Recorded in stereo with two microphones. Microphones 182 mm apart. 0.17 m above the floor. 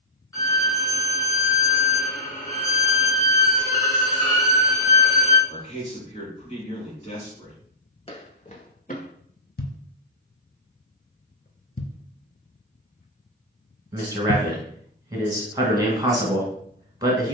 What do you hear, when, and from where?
0.3 s a violin: 20° left (ahead or behind), 1.5 m
5.5 s a man speaking: 40° left (ahead or behind), 2 m
8.1 s footsteps: 35° left (ahead or behind), 0.6 m; by 9.1 s 45° left (ahead or behind), 1.2 m
9.6 s a thud: 55° left (ahead or behind), 0.5 m
13.9 s a man speaking: 20° right (ahead or behind), 1.3 m